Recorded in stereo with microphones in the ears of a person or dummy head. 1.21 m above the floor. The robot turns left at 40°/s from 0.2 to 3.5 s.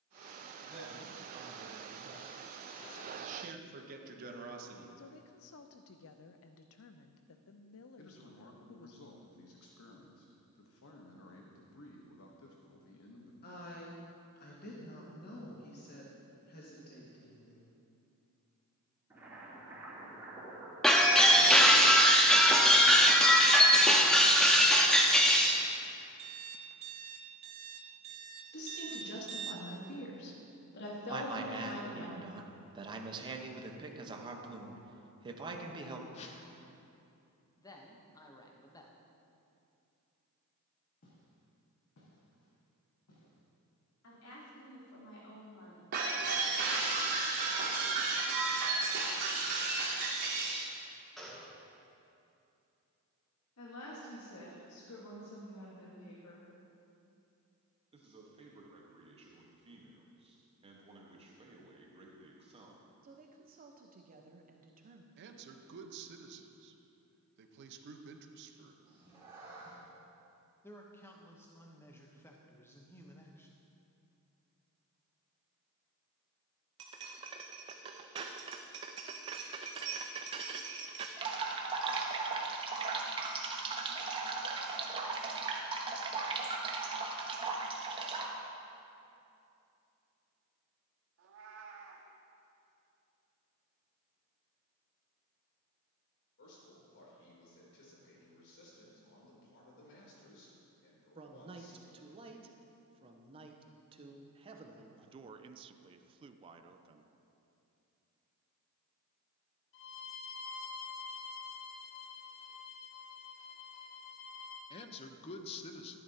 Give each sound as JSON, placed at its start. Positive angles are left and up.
{"t": 0.6, "sound": "a man speaking", "azimuth_deg": -5, "distance_m": 3.5}
{"t": 3.2, "sound": "a man speaking", "side_deg": -40, "distance_m": 1.3}
{"t": 5.0, "sound": "a woman speaking", "side_deg": 65, "distance_m": 0.7}
{"t": 8.0, "sound": "a man speaking", "side_deg": 70, "distance_m": 1.1}
{"t": 13.4, "sound": "a woman speaking", "side_deg": 50, "distance_m": 1.8}
{"t": 19.1, "sound": "boiling", "side_deg": -10, "distance_m": 3.0}
{"t": 20.8, "sound": "breaking glass", "side_deg": 0, "distance_m": 1.1}
{"t": 26.2, "sound": "an alarm clock", "side_deg": -40, "distance_m": 0.8}
{"t": 28.5, "sound": "a woman speaking", "side_deg": 55, "distance_m": 2.5}
{"t": 31.1, "sound": "a man speaking", "side_deg": -30, "distance_m": 1.1}
{"t": 36.1, "sound": "a whoosh", "side_deg": 30, "distance_m": 1.3}
{"t": 37.6, "sound": "a man speaking", "side_deg": 20, "distance_m": 0.9}
{"t": 41.0, "sound": "footsteps", "side_deg": 40, "distance_m": 3.5}
{"t": 44.0, "sound": "a woman speaking", "side_deg": 80, "distance_m": 3.5}
{"t": 45.9, "sound": "breaking glass", "side_deg": -45, "distance_m": 1.4}
{"t": 51.2, "sound": "a gunshot", "side_deg": 5, "distance_m": 2.5}
{"t": 53.6, "sound": "a woman speaking", "side_deg": 85, "distance_m": 1.7}
{"t": 57.9, "sound": "a man speaking", "side_deg": -25, "distance_m": 1.4}
{"t": 63.0, "sound": "a woman speaking", "side_deg": -35, "distance_m": 1.0}
{"t": 65.2, "sound": "a man speaking", "side_deg": -65, "distance_m": 1.0}
{"t": 68.8, "sound": "a cat meowing", "side_deg": -10, "distance_m": 3.5}
{"t": 70.6, "sound": "a man speaking", "side_deg": 15, "distance_m": 1.0}
{"t": 76.8, "sound": "cutlery clinking", "side_deg": -25, "distance_m": 0.5}
{"t": 81.2, "sound": "dripping", "side_deg": -35, "distance_m": 1.3}
{"t": 91.2, "sound": "a cat meowing", "side_deg": -55, "distance_m": 1.0}
{"t": 96.4, "sound": "a man speaking", "side_deg": 60, "distance_m": 3.5}
{"t": 101.2, "sound": "a man speaking", "side_deg": -25, "distance_m": 0.8}
{"t": 105.0, "sound": "a man speaking", "side_deg": -30, "distance_m": 0.5}
{"t": 109.7, "sound": "a violin", "side_deg": 60, "distance_m": 1.2}
{"t": 114.7, "sound": "a man speaking", "side_deg": 25, "distance_m": 0.8}